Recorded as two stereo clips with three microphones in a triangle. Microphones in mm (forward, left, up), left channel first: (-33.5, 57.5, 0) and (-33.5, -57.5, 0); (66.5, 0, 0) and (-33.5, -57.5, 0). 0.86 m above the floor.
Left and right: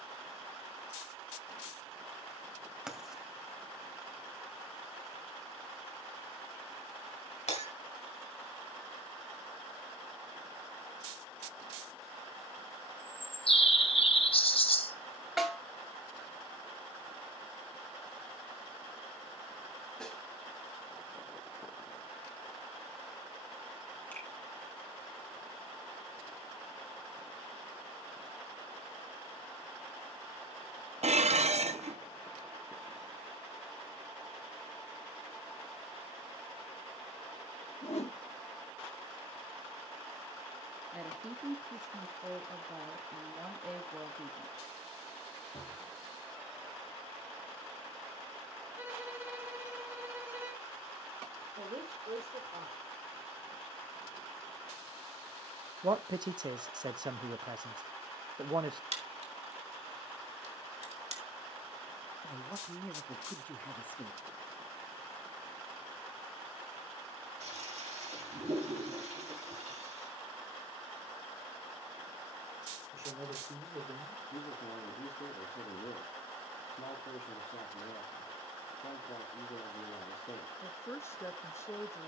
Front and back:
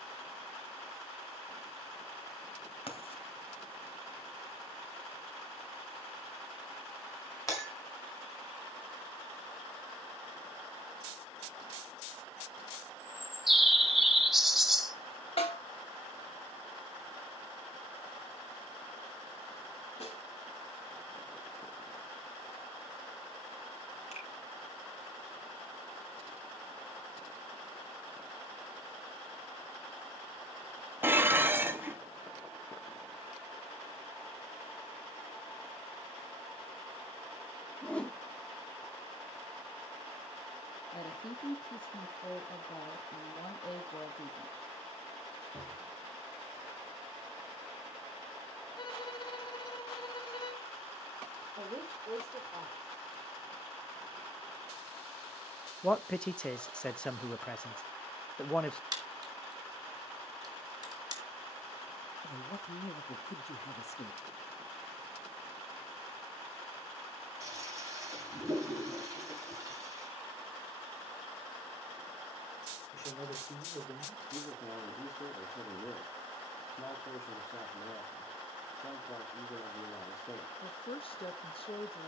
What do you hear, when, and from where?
2.9 s writing: 5° right, 2.5 m
7.5 s breaking glass: 90° left, 5 m
13.0 s a bird: 125° left, 0.9 m
15.4 s a snare drum: straight ahead, 3 m
20.0 s a snare drum: 5° left, 3.5 m
24.1 s a finger snap: 15° left, 3 m
31.0 s dishes clattering: 80° right, 0.7 m
37.8 s a whoosh: 110° left, 0.9 m
40.9 s a woman speaking: 10° right, 1.4 m
45.5 s a drawer: 70° left, 4.5 m
48.8 s a violin: 20° right, 2.5 m
51.6 s a woman speaking: 90° right, 3.5 m
55.8 s a man speaking: 50° right, 0.6 m
58.9 s a crack: 95° right, 2.5 m
62.2 s a man speaking: 15° left, 1.0 m
67.4 s a toilet flushing: 90° right, 3.5 m
72.9 s a man speaking: 30° right, 3 m
74.3 s a man speaking: 90° left, 1.8 m
80.6 s a woman speaking: 30° left, 0.9 m